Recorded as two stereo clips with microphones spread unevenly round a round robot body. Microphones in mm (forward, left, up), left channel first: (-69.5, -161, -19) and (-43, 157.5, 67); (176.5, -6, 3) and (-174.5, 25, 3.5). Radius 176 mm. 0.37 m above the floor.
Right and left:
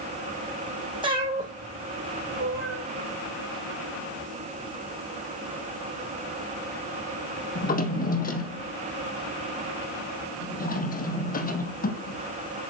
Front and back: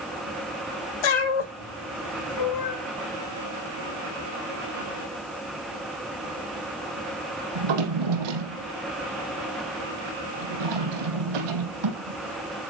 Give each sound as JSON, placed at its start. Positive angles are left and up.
{"t": 1.0, "sound": "a cat meowing", "azimuth_deg": 10, "distance_m": 3.0}
{"t": 7.5, "sound": "a drawer", "azimuth_deg": -160, "distance_m": 3.5}